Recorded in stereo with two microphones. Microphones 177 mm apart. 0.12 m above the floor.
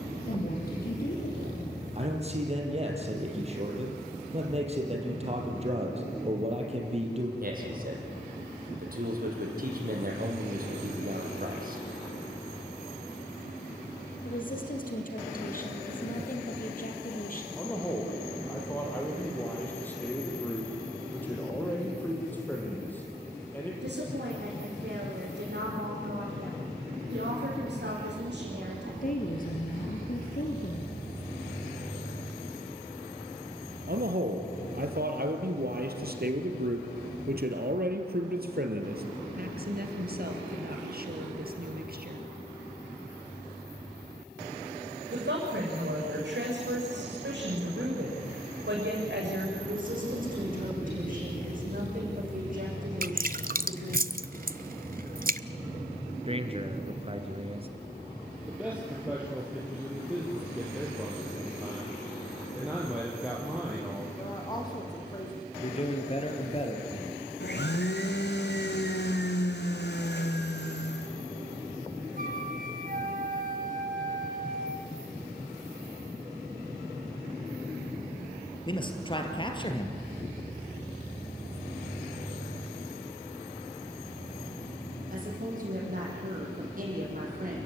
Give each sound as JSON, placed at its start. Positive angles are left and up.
{"t": 0.3, "sound": "a woman speaking", "side_deg": 60, "distance_m": 4.5}
{"t": 1.9, "sound": "a man speaking", "side_deg": -35, "distance_m": 3.5}
{"t": 7.4, "sound": "a man speaking", "side_deg": -55, "distance_m": 4.5}
{"t": 14.2, "sound": "a woman speaking", "side_deg": 50, "distance_m": 3.5}
{"t": 17.6, "sound": "a man speaking", "side_deg": 10, "distance_m": 4.0}
{"t": 23.8, "sound": "a woman speaking", "side_deg": -75, "distance_m": 6.5}
{"t": 29.0, "sound": "a woman speaking", "side_deg": 50, "distance_m": 2.5}
{"t": 33.9, "sound": "a man speaking", "side_deg": -60, "distance_m": 2.5}
{"t": 39.4, "sound": "a woman speaking", "side_deg": -60, "distance_m": 2.5}
{"t": 45.1, "sound": "a woman speaking", "side_deg": -80, "distance_m": 7.0}
{"t": 49.6, "sound": "a woman speaking", "side_deg": -50, "distance_m": 8.5}
{"t": 53.0, "sound": "dripping", "side_deg": -55, "distance_m": 0.5}
{"t": 56.3, "sound": "a man speaking", "side_deg": -35, "distance_m": 1.6}
{"t": 58.5, "sound": "a man speaking", "side_deg": -5, "distance_m": 2.5}
{"t": 64.2, "sound": "a woman speaking", "side_deg": 25, "distance_m": 4.0}
{"t": 65.6, "sound": "a man speaking", "side_deg": 35, "distance_m": 2.5}
{"t": 67.4, "sound": "a blender", "side_deg": 70, "distance_m": 1.6}
{"t": 72.2, "sound": "a flute", "side_deg": -50, "distance_m": 1.7}
{"t": 78.7, "sound": "a man speaking", "side_deg": 25, "distance_m": 2.5}
{"t": 85.1, "sound": "a woman speaking", "side_deg": -50, "distance_m": 6.0}